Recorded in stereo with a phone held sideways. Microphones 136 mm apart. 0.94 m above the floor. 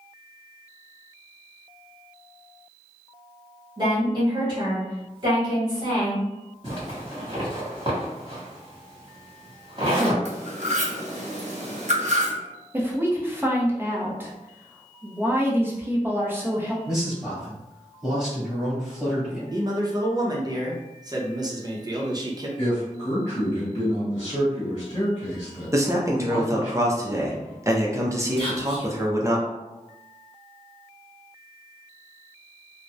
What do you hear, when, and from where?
3.8 s a woman speaking: 40° right (ahead or behind), 1.3 m
6.6 s a zipper: 40° right (ahead or behind), 1.4 m
10.2 s cutlery clinking: 55° right (ahead or behind), 0.8 m
12.7 s a woman speaking: 15° right (ahead or behind), 0.6 m
16.9 s a man speaking: 5° right (ahead or behind), 1.5 m
19.5 s a man speaking: 30° right (ahead or behind), 0.6 m
22.6 s a man speaking: 45° left (ahead or behind), 1.1 m
25.7 s a man speaking: 20° right (ahead or behind), 0.6 m
28.4 s whispering: 45° left (ahead or behind), 1.1 m